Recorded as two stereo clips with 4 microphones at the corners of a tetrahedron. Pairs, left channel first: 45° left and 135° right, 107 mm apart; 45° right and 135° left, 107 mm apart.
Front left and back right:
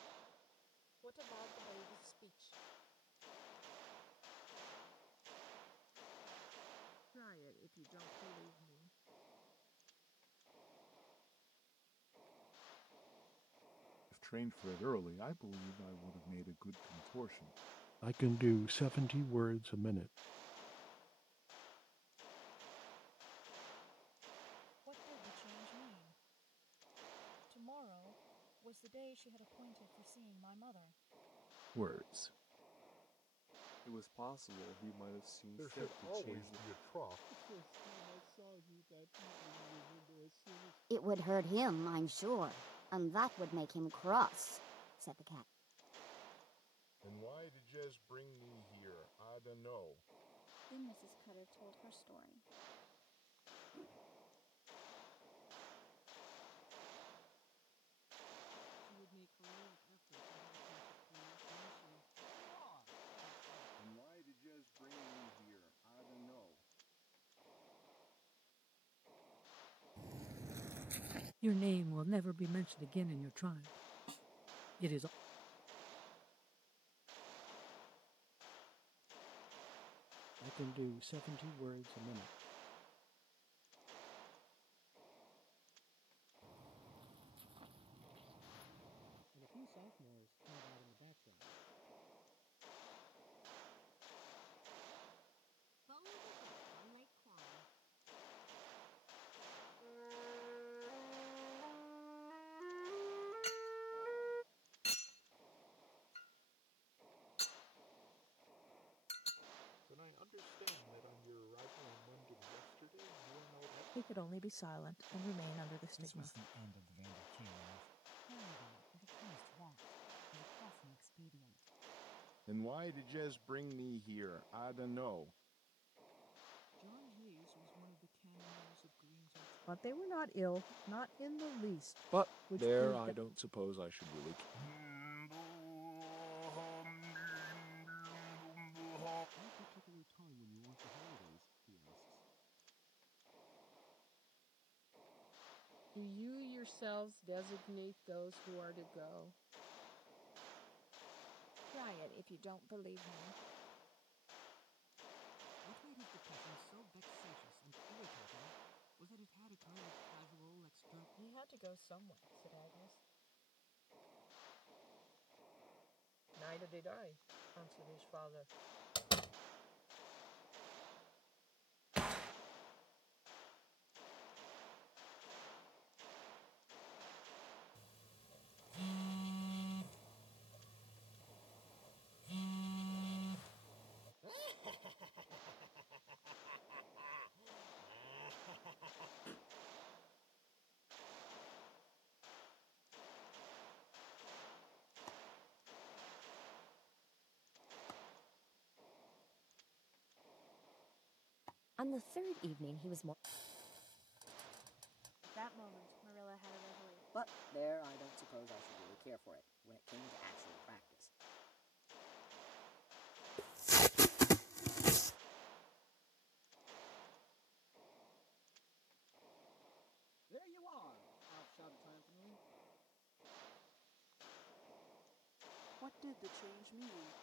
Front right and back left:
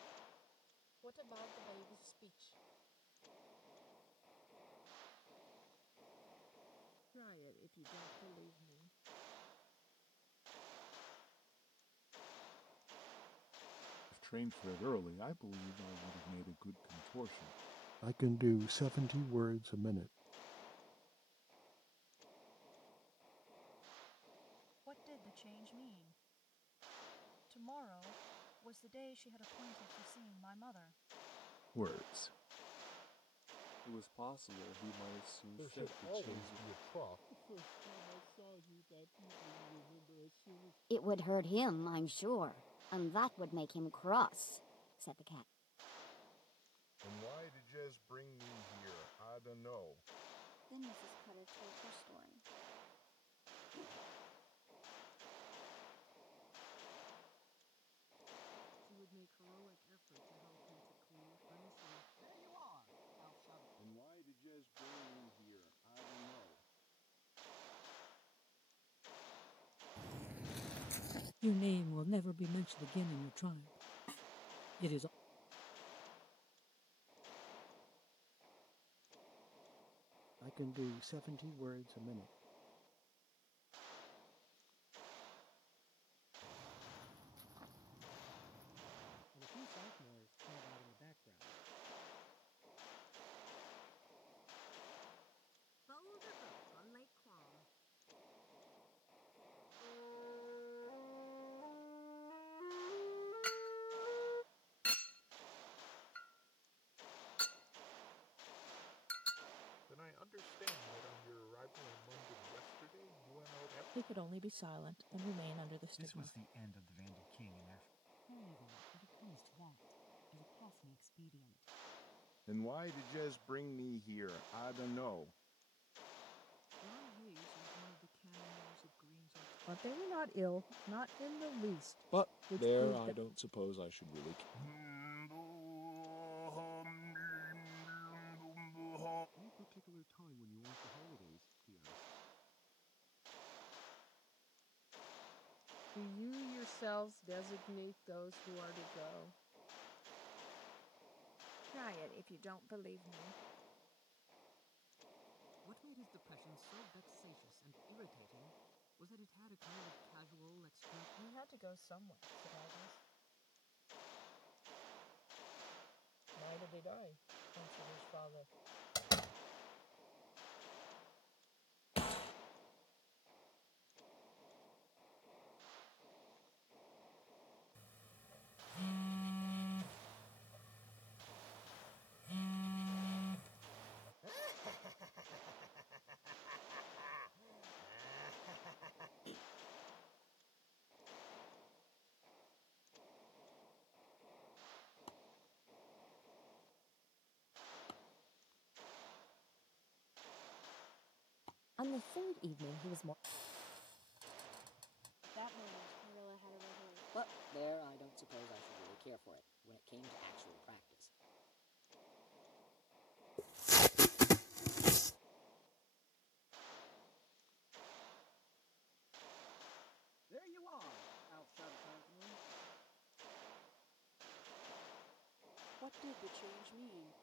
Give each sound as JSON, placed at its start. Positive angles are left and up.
{"t": 1.0, "sound": "a woman speaking", "azimuth_deg": 0}
{"t": 7.1, "sound": "a woman speaking", "azimuth_deg": -10}
{"t": 14.1, "sound": "a man speaking", "azimuth_deg": -10}
{"t": 18.0, "sound": "a man speaking", "azimuth_deg": 115}
{"t": 24.9, "sound": "a woman speaking", "azimuth_deg": -130}
{"t": 31.8, "sound": "a man speaking", "azimuth_deg": -90}
{"t": 33.9, "sound": "a man speaking", "azimuth_deg": -10}
{"t": 35.6, "sound": "a man speaking", "azimuth_deg": -20}
{"t": 37.3, "sound": "a man speaking", "azimuth_deg": -85}
{"t": 40.9, "sound": "a woman speaking", "azimuth_deg": -80}
{"t": 47.0, "sound": "a man speaking", "azimuth_deg": 10}
{"t": 50.7, "sound": "a woman speaking", "azimuth_deg": 90}
{"t": 53.7, "sound": "a whoosh", "azimuth_deg": 145}
{"t": 58.8, "sound": "a woman speaking", "azimuth_deg": 70}
{"t": 62.2, "sound": "a man speaking", "azimuth_deg": 85}
{"t": 63.8, "sound": "a man speaking", "azimuth_deg": -20}
{"t": 70.0, "sound": "footsteps", "azimuth_deg": 180}
{"t": 71.4, "sound": "a man speaking", "azimuth_deg": -60}
{"t": 74.1, "sound": "a snare drum", "azimuth_deg": -115}
{"t": 80.4, "sound": "a man speaking", "azimuth_deg": -170}
{"t": 86.4, "sound": "footsteps", "azimuth_deg": -175}
{"t": 89.3, "sound": "a man speaking", "azimuth_deg": -115}
{"t": 95.9, "sound": "a woman speaking", "azimuth_deg": -115}
{"t": 99.8, "sound": "a flute", "azimuth_deg": -45}
{"t": 103.4, "sound": "a clink", "azimuth_deg": 30}
{"t": 109.9, "sound": "a man speaking", "azimuth_deg": -140}
{"t": 114.0, "sound": "a woman speaking", "azimuth_deg": 105}
{"t": 116.0, "sound": "a man speaking", "azimuth_deg": -125}
{"t": 118.3, "sound": "a woman speaking", "azimuth_deg": -25}
{"t": 122.5, "sound": "a man speaking", "azimuth_deg": -95}
{"t": 126.8, "sound": "a woman speaking", "azimuth_deg": -145}
{"t": 129.7, "sound": "a woman speaking", "azimuth_deg": 90}
{"t": 132.1, "sound": "a man speaking", "azimuth_deg": -60}
{"t": 134.5, "sound": "singing", "azimuth_deg": -10}
{"t": 139.4, "sound": "a man speaking", "azimuth_deg": -125}
{"t": 145.9, "sound": "a woman speaking", "azimuth_deg": -100}
{"t": 151.7, "sound": "a woman speaking", "azimuth_deg": -160}
{"t": 155.6, "sound": "a man speaking", "azimuth_deg": -170}
{"t": 161.2, "sound": "a woman speaking", "azimuth_deg": 5}
{"t": 166.4, "sound": "a woman speaking", "azimuth_deg": -50}
{"t": 168.9, "sound": "a door slam", "azimuth_deg": 5}
{"t": 172.0, "sound": "a gunshot", "azimuth_deg": -55}
{"t": 177.8, "sound": "a phone buzzing", "azimuth_deg": 25}
{"t": 184.2, "sound": "laughter", "azimuth_deg": -170}
{"t": 189.3, "sound": "a pop", "azimuth_deg": -25}
{"t": 195.1, "sound": "chopping", "azimuth_deg": -15}
{"t": 201.8, "sound": "a woman speaking", "azimuth_deg": -40}
{"t": 203.2, "sound": "frying", "azimuth_deg": 180}
{"t": 205.2, "sound": "a woman speaking", "azimuth_deg": 155}
{"t": 207.1, "sound": "a man speaking", "azimuth_deg": -20}
{"t": 213.4, "sound": "tape being pulled", "azimuth_deg": 0}
{"t": 220.3, "sound": "a man speaking", "azimuth_deg": 15}
{"t": 225.8, "sound": "a woman speaking", "azimuth_deg": 170}